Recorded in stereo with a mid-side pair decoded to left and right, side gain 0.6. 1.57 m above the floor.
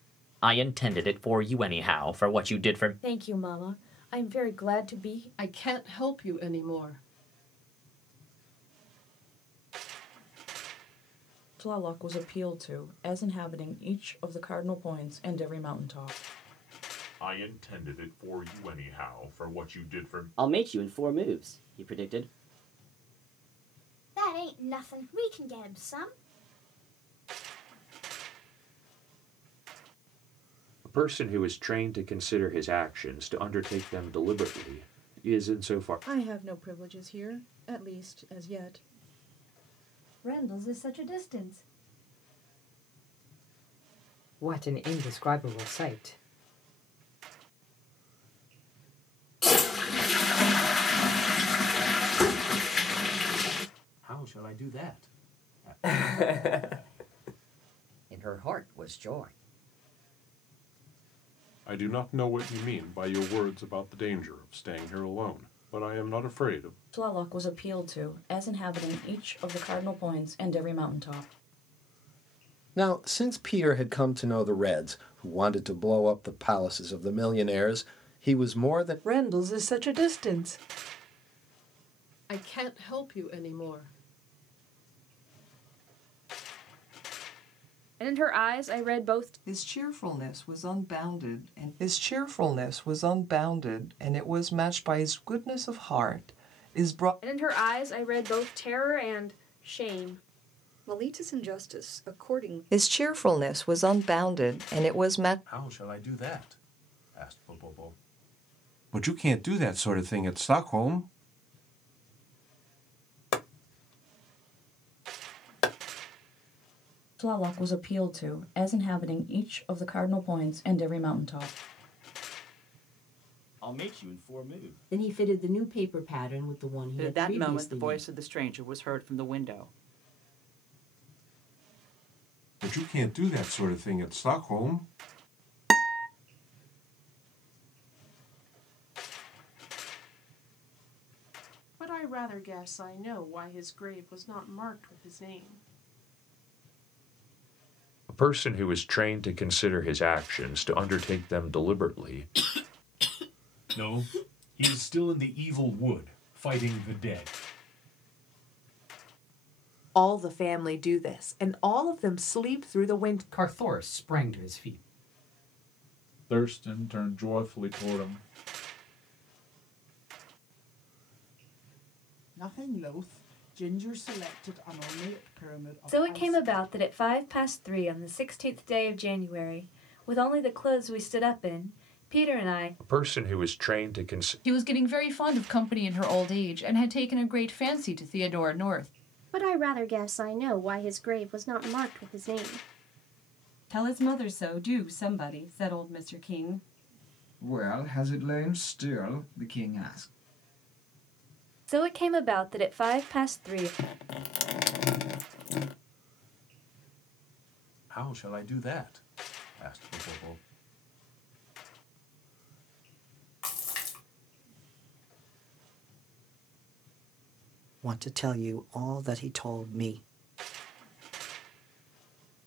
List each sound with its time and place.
0.4 s a man speaking: 15° left, 0.6 m
3.0 s a woman speaking: 60° left, 0.8 m
5.4 s a woman speaking: 60° left, 1.2 m
11.6 s a woman speaking: 55° left, 0.9 m
17.2 s a man speaking: 70° left, 1.2 m
20.4 s a man speaking: 40° right, 0.5 m
24.2 s a woman speaking: 65° left, 1.3 m
30.9 s a man speaking: 60° right, 0.6 m
36.1 s a woman speaking: 20° right, 0.6 m
40.2 s a woman speaking: 60° left, 1.1 m
44.4 s a man speaking: 60° left, 0.7 m
49.4 s a toilet flushing: 30° left, 0.5 m
54.0 s a man speaking: 60° left, 1.4 m
55.8 s laughter: 55° left, 0.8 m
58.1 s a man speaking: 60° right, 0.9 m
61.7 s a man speaking: 65° left, 0.7 m
66.9 s a woman speaking: 70° left, 1.2 m
72.8 s a man speaking: 15° left, 0.7 m
79.0 s a woman speaking: 40° right, 0.7 m
82.3 s a woman speaking: 60° left, 0.9 m
88.0 s a woman speaking: 60° right, 0.5 m
89.5 s a woman speaking: 55° left, 1.2 m
91.8 s a woman speaking: 50° right, 0.9 m
97.2 s a woman speaking: 60° left, 0.8 m
100.9 s a woman speaking: 55° right, 0.7 m
102.7 s a woman speaking: 10° right, 0.6 m
105.5 s a man speaking: 65° left, 1.2 m
108.9 s a man speaking: 10° right, 0.7 m
113.3 s chopping: 65° left, 1.0 m
117.2 s a woman speaking: 55° left, 1.1 m
123.6 s a man speaking: 65° left, 1.4 m
124.9 s a woman speaking: 60° left, 1.4 m
127.0 s a woman speaking: 70° right, 0.6 m
132.6 s a man speaking: 65° left, 1.4 m
135.7 s a guitar: 20° right, 0.6 m
141.8 s a woman speaking: 60° left, 1.2 m
148.1 s a man speaking: 40° left, 0.7 m
152.3 s a cough: 55° left, 1.2 m
153.8 s a man speaking: 65° left, 1.2 m
159.9 s a woman speaking: 55° left, 0.8 m
163.3 s a man speaking: 65° left, 1.5 m
166.3 s a man speaking: 50° left, 0.9 m
172.4 s a woman speaking: 65° left, 1.4 m
175.9 s a woman speaking: 65° left, 1.2 m
182.8 s a man speaking: 50° right, 0.8 m
184.4 s a woman speaking: 55° left, 1.0 m
189.3 s a woman speaking: 60° right, 0.5 m
193.7 s a woman speaking: 70° left, 1.6 m
197.4 s a man speaking: 65° left, 1.5 m
201.7 s a woman speaking: 35° right, 0.7 m
203.8 s dripping: 70° left, 0.5 m
207.9 s a man speaking: 60° left, 1.1 m
213.4 s a splash: 70° left, 1.2 m
217.8 s a man speaking: 35° right, 0.6 m